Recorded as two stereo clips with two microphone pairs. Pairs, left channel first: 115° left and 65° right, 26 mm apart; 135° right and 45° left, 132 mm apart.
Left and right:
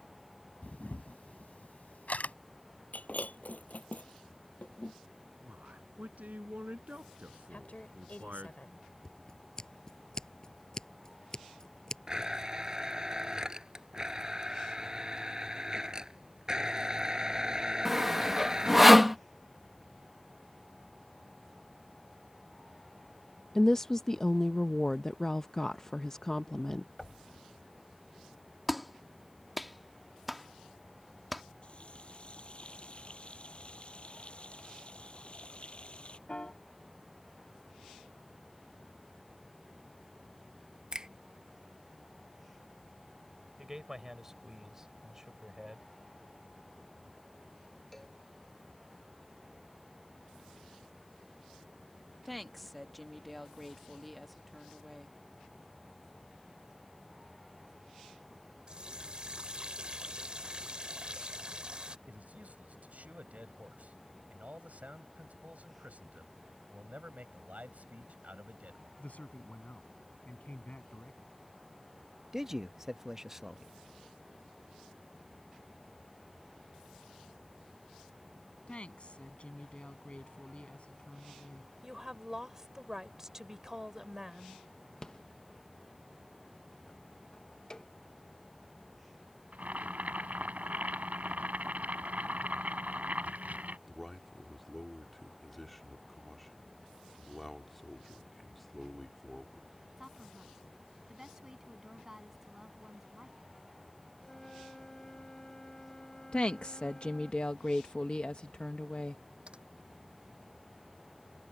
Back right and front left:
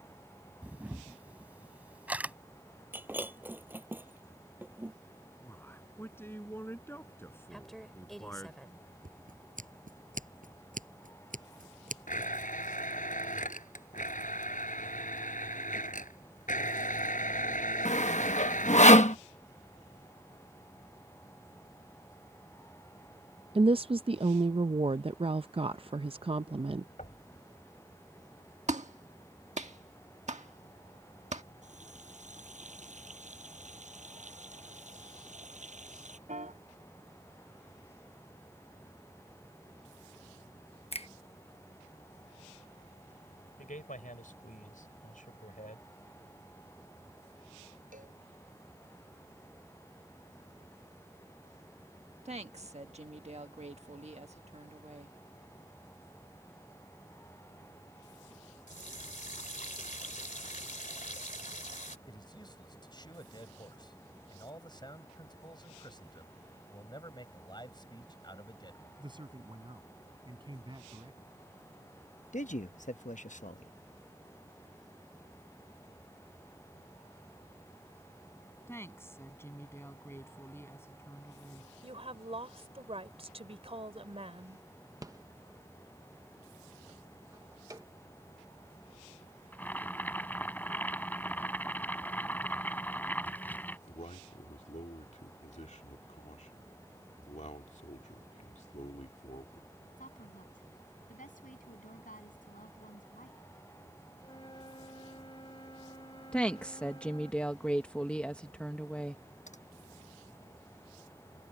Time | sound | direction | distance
0.6 | a camera shutter | 125° left | ?
2.9 | breaking glass | 120° left | ?
5.4 | a man speaking | 60° right | ?
7.5 | a woman speaking | 140° left | ?
9.1 | scissors | 50° left | ?
12.1 | a blender | 130° right | ?
17.9 | sawing | 145° right | ?
23.6 | a woman speaking | 50° left | ?
27.0 | knocking | 165° right | ?
28.7 | a clap | 25° left | ?
31.6 | a running tap | 70° left | ?
36.3 | a piano | 65° left | ?
40.9 | a finger snap | 110° right | ?
43.6 | a man speaking | 135° right | ?
47.9 | a cowbell | 35° left | ?
52.2 | a woman speaking | 25° left | ?
58.7 | a running tap | 115° right | ?
62.1 | a man speaking | 75° right | ?
69.0 | a man speaking | 100° left | ?
72.3 | a man speaking | 135° right | ?
78.7 | a woman speaking | 155° left | ?
81.8 | a woman speaking | 5° left | ?
85.0 | a rattle | 80° left | ?
89.5 | boiling | 55° right | ?
93.9 | a man speaking | 160° right | ?
100.0 | a woman speaking | 140° right | ?
104.2 | a flute | 175° left | ?
106.3 | a woman speaking | 145° left | ?
109.5 | typing on a keyboard | 110° right | ?